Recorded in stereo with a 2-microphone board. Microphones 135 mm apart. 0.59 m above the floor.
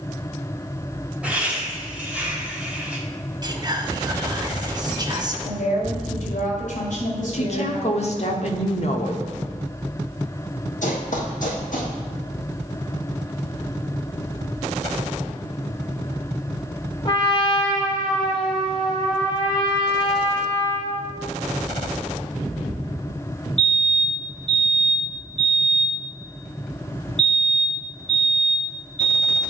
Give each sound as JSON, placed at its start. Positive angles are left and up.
{"t": 1.2, "sound": "laughter", "side_deg": -10, "distance_m": 1.7}
{"t": 3.4, "sound": "whispering", "side_deg": -30, "distance_m": 0.9}
{"t": 5.4, "sound": "a woman speaking", "side_deg": 70, "distance_m": 2.5}
{"t": 7.3, "sound": "a woman speaking", "side_deg": 55, "distance_m": 1.0}
{"t": 10.8, "sound": "running footsteps", "side_deg": 70, "distance_m": 1.7}
{"t": 17.1, "sound": "a trumpet", "side_deg": 35, "distance_m": 1.8}
{"t": 23.6, "sound": "a fire alarm", "side_deg": 50, "distance_m": 2.5}